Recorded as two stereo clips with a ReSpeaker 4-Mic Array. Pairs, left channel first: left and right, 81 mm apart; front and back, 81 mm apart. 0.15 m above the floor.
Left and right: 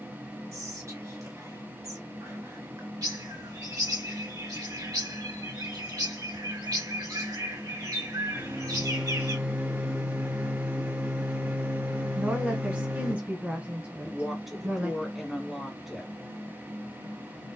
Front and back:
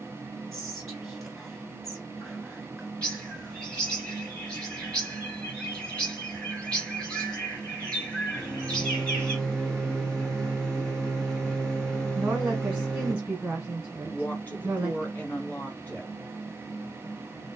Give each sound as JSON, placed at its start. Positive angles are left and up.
{"t": 0.5, "sound": "whispering", "azimuth_deg": -85, "distance_m": 2.5}
{"t": 3.0, "sound": "a bird", "azimuth_deg": -70, "distance_m": 2.0}
{"t": 8.3, "sound": "a microwave", "azimuth_deg": -70, "distance_m": 1.3}
{"t": 12.2, "sound": "a woman speaking", "azimuth_deg": -125, "distance_m": 1.3}
{"t": 14.0, "sound": "a woman speaking", "azimuth_deg": -5, "distance_m": 1.6}